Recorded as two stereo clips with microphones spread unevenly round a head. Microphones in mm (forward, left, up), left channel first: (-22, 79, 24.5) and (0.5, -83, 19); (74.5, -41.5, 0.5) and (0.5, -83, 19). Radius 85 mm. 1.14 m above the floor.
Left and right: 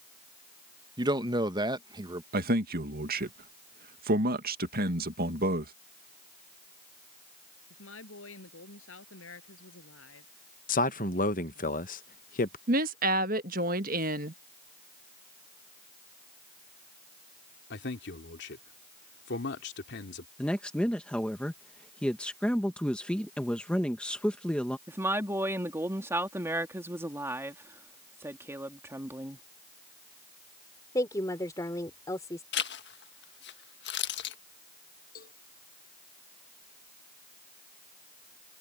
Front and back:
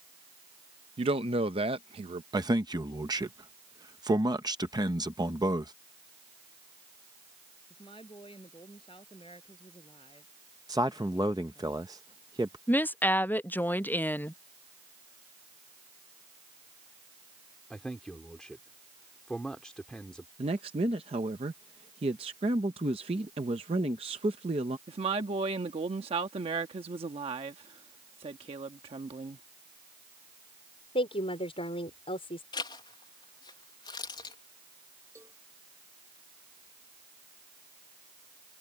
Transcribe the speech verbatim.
You don't know that, he replied. I thank your lordship, for much depends upon both. If my boy in the Golden South Americas was alive... Aside from loathing Phyllis, he had... Miss Abbott joined in. I thank your lordship, for much depends upon... The next minute, however, he had scrambled to his feet and was running swiftly along. If my boy in the Golden South Americas was alive, said Caleb, trembling. Thank you, mother's darling, Elsie.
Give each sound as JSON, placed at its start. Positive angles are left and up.
{"t": 1.0, "sound": "a man speaking", "azimuth_deg": -150}
{"t": 2.3, "sound": "a man speaking", "azimuth_deg": -110}
{"t": 7.7, "sound": "a woman speaking", "azimuth_deg": 90}
{"t": 10.7, "sound": "a man speaking", "azimuth_deg": 140}
{"t": 12.7, "sound": "a woman speaking", "azimuth_deg": -40}
{"t": 17.7, "sound": "a man speaking", "azimuth_deg": 115}
{"t": 20.4, "sound": "a woman speaking", "azimuth_deg": 180}
{"t": 24.9, "sound": "a woman speaking", "azimuth_deg": -160}
{"t": 30.9, "sound": "a woman speaking", "azimuth_deg": 25}
{"t": 32.5, "sound": "a zipper", "azimuth_deg": 80}
{"t": 35.1, "sound": "a cowbell", "azimuth_deg": 135}